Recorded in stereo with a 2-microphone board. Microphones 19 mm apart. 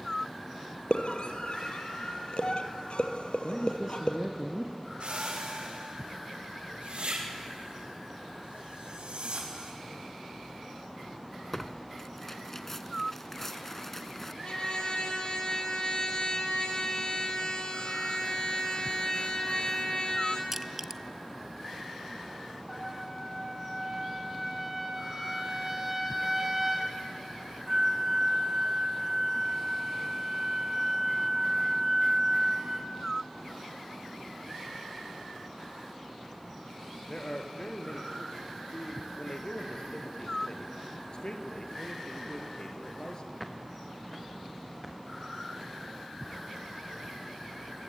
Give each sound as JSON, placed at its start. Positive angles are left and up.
{"t": 0.9, "sound": "a scream", "side_deg": 75, "distance_m": 3.5}
{"t": 3.4, "sound": "a man speaking", "side_deg": -25, "distance_m": 2.5}
{"t": 5.0, "sound": "a whoosh", "side_deg": -80, "distance_m": 6.0}
{"t": 11.5, "sound": "tearing paper", "side_deg": 15, "distance_m": 1.1}
{"t": 14.4, "sound": "a trumpet", "side_deg": 60, "distance_m": 5.5}
{"t": 20.5, "sound": "crushing", "side_deg": -15, "distance_m": 0.9}
{"t": 22.7, "sound": "a trumpet", "side_deg": -20, "distance_m": 5.0}
{"t": 27.7, "sound": "a flute", "side_deg": -25, "distance_m": 2.5}
{"t": 37.1, "sound": "a man speaking", "side_deg": 50, "distance_m": 3.5}
{"t": 43.4, "sound": "footsteps", "side_deg": 5, "distance_m": 2.5}